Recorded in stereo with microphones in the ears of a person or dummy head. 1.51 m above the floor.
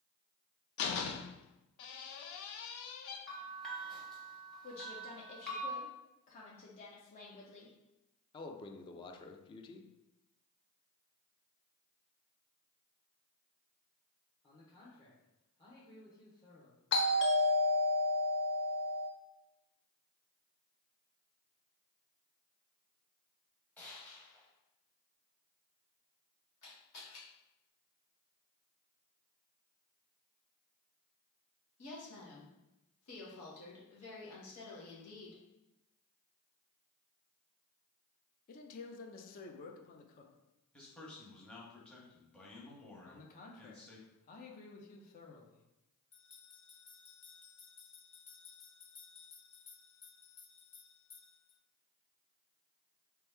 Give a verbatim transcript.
Would she have done it if she could? Commented Dennis languidly. I will bring you the water, Beauty. On the contrary, I agree with you thoroughly. Yes, madam, Theo faltered, very unsteadily indeed. It entails unnecessary work upon the cook. His person was now protected by in memoriam. On the contrary, and safe. I agree with you thoroughly.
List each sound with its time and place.
0.8 s a door slam: 65° left (ahead or behind), 0.5 m
3.3 s a bell: centre (ahead or behind), 0.9 m
4.6 s a woman speaking: 40° left (ahead or behind), 0.8 m
8.3 s a man speaking: 25° left (ahead or behind), 0.6 m
14.4 s a man speaking: 25° left (ahead or behind), 0.9 m
16.9 s a doorbell: 50° left (ahead or behind), 0.6 m
23.8 s a gunshot: 10° left (ahead or behind), 1.2 m
26.6 s a camera shutter: 50° left (ahead or behind), 1.5 m
31.8 s a woman speaking: 85° left, 1.5 m
38.5 s a man speaking: 45° left (ahead or behind), 0.6 m
40.7 s a man speaking: 10° left (ahead or behind), 0.9 m
43.0 s a man speaking: 45° left (ahead or behind), 0.7 m
46.1 s a bell: 10° left (ahead or behind), 0.8 m